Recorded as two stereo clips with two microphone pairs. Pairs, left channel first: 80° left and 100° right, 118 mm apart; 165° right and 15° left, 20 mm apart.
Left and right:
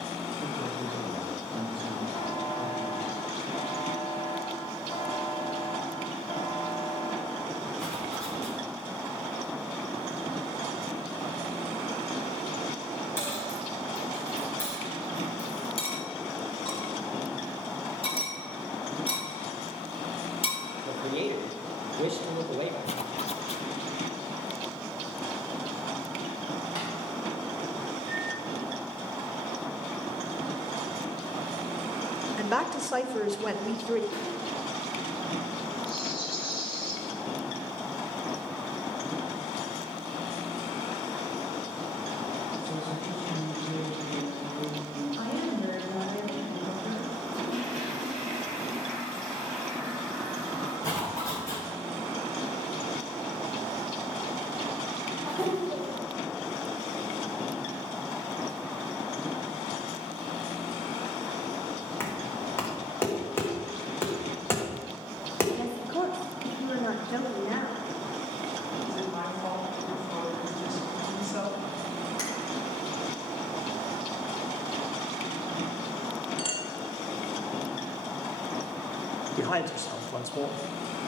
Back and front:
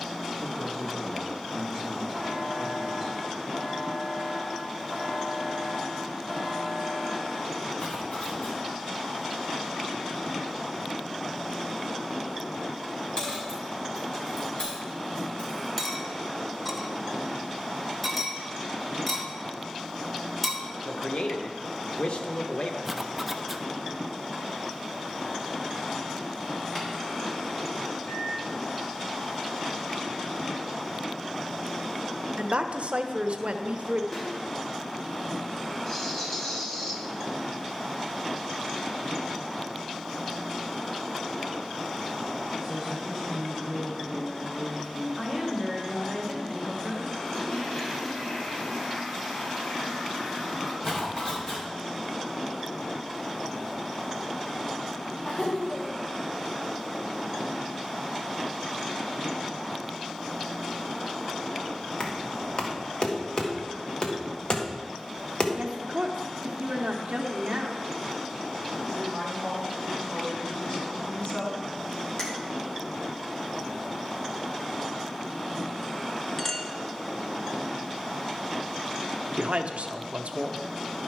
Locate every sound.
0.4 s a man speaking: 175° left, 2 m; by 3.1 s 105° left, 3.5 m
2.1 s a buzzer: 115° left, 4.5 m
7.8 s a zipper: 165° left, 3 m
13.2 s a dropped coin: 150° left, 4 m
15.8 s cutlery clinking: 115° left, 1.3 m
20.9 s a man speaking: 135° right, 1.0 m
22.9 s a zipper: 95° left, 0.6 m
26.8 s tapping: 135° left, 4 m
28.1 s a microwave: 175° left, 4.5 m
32.4 s a woman speaking: 15° right, 0.7 m
34.1 s a snare drum: 130° left, 3.5 m
35.9 s a rattle: 125° left, 1.3 m
42.6 s a woman speaking: 130° left, 4.5 m
45.2 s a woman speaking: 115° left, 2.5 m
47.2 s a toilet flushing: 170° left, 4 m
50.8 s a zipper: 145° left, 3 m
55.2 s laughter: straight behind, 4 m
62.0 s knocking: 150° left, 1.3 m
65.5 s a woman speaking: 25° left, 0.8 m
68.8 s a woman speaking: 170° left, 4.5 m
72.2 s a finger snap: 140° left, 1.8 m
76.4 s a clink: 115° left, 0.9 m
79.4 s a man speaking: 10° left, 0.8 m